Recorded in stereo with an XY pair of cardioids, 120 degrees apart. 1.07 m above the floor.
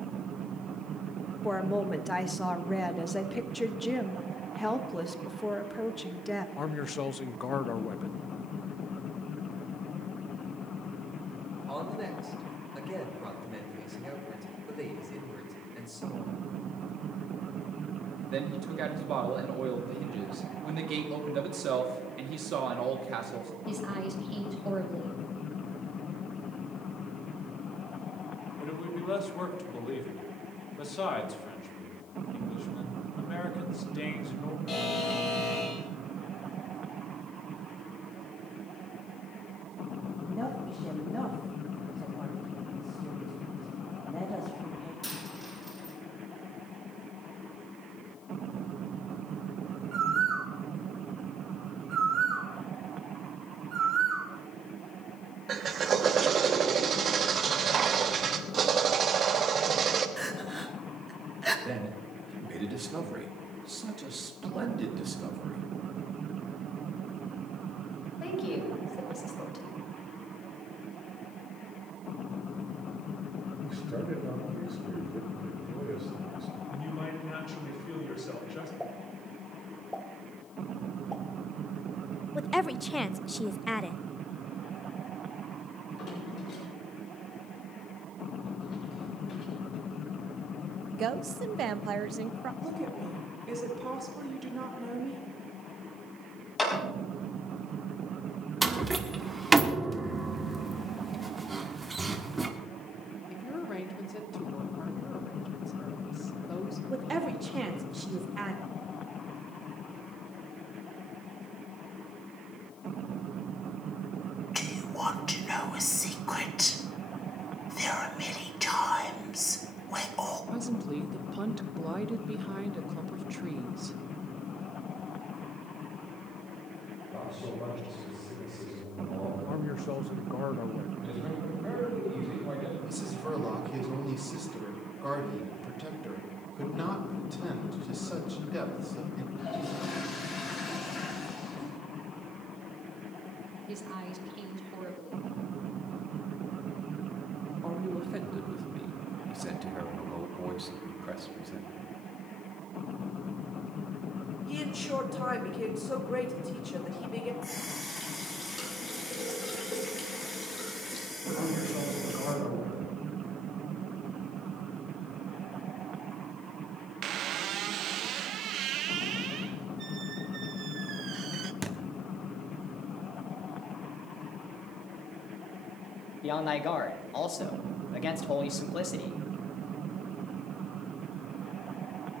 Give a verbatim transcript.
For a moment, I saw red as I pictured Jim, helpless before approaching death. Arm yourselves and guard our weapon. On the next, again brought the men facing outwards, the ladies inwards, and so on. Then he took out his bottle and oiled the hinges, when the gate opened of itself, and he saw an old castle. His eyes peeped horribly. But it would be less work to believe it. Besides, Frenchmen, Englishmen, Americans, Danes, and North. Enough, Michel, enough, said one of the seriously. Let us prepare. Discovery. Such a splendid discovery. Thank you, said Missus Thornton. We started on these very good and joyous things. And you might naturally feel yourself justified. With every chance she is at it. Ghosts and vampires and cro- Look at me. Is it possible you do not know me? If your arrangements at Tour are your arrangements, Hermes, those... With every chance she is at it. Do you want to know a secret? There are many times when all... Presently, the punt glided behind a clump of trees. Not so much as cynicism at all. Arm yourselves and guard our weapon. It has been comparatively easy to identify. Missus Verloc, his only sister, guardian, protector, could not pretend to such depths of intimacy. His eyes peeped horribly. Are you offended with me? He said to her in a low voice of repressed resentment. He in short time became so great a teacher that he began... Be on thy guard, also, against holy simplicity.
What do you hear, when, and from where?
1.4 s a woman speaking: 10° left, 1.2 m
6.6 s a man speaking: 45° left, 0.8 m
11.7 s a woman speaking: straight ahead, 3.5 m
18.3 s a man speaking: 65° right, 2 m
23.7 s a woman speaking: 20° right, 2 m
28.6 s a man speaking: 45° left, 2.5 m
34.7 s a buzzer: 45° left, 4 m
40.2 s a woman speaking: 15° left, 2.5 m
45.0 s a dropped coin: straight ahead, 7.5 m
49.9 s a bird: 60° right, 2.5 m
55.5 s a drill: 40° right, 1.2 m
60.2 s crying: 5° right, 1.9 m
61.6 s a man speaking: 30° right, 2.5 m
68.2 s a woman speaking: 40° left, 4.5 m
73.6 s a man speaking: 15° right, 5 m
76.7 s a man speaking: 40° left, 6.5 m
78.8 s a pop: 10° left, 1.9 m
82.3 s a woman speaking: 15° left, 0.5 m
85.9 s a drawer: 55° left, 7 m
90.9 s a woman speaking: 55° right, 0.7 m
92.6 s a woman speaking: 30° right, 4 m
96.6 s a clap: 25° left, 5 m
98.6 s a door slam: 15° right, 1.6 m
103.3 s a woman speaking: 35° left, 2 m
106.9 s a woman speaking: 25° right, 1.8 m
114.5 s whispering: 15° left, 2 m
120.5 s a woman speaking: 15° right, 1.0 m
127.1 s a man speaking: 25° left, 7.5 m
129.5 s a man speaking: 65° left, 0.5 m
131.0 s a man speaking: 5° right, 8 m
132.8 s a man speaking: 5° left, 4.5 m
139.3 s a toilet flushing: 45° left, 8 m
143.7 s a woman speaking: 45° right, 3 m
147.6 s a man speaking: 10° right, 2 m
154.5 s a woman speaking: 25° left, 3.5 m
157.4 s a running tap: 20° left, 6 m
161.3 s a man speaking: 65° left, 7.5 m
167.0 s a squeak: 60° right, 0.5 m
171.6 s a thud: 10° right, 0.9 m
176.2 s a man speaking: 55° left, 1.6 m